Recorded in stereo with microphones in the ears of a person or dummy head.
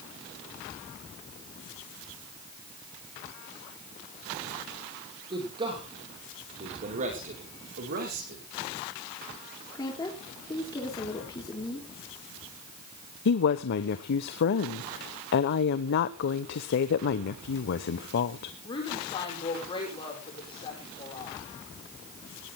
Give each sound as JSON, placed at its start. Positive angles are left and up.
{"t": 5.3, "sound": "a man speaking", "side_deg": -25, "distance_m": 6.5}
{"t": 9.8, "sound": "a woman speaking", "side_deg": 25, "distance_m": 4.0}
{"t": 13.2, "sound": "a woman speaking", "side_deg": 60, "distance_m": 0.8}
{"t": 18.6, "sound": "a woman speaking", "side_deg": 30, "distance_m": 6.5}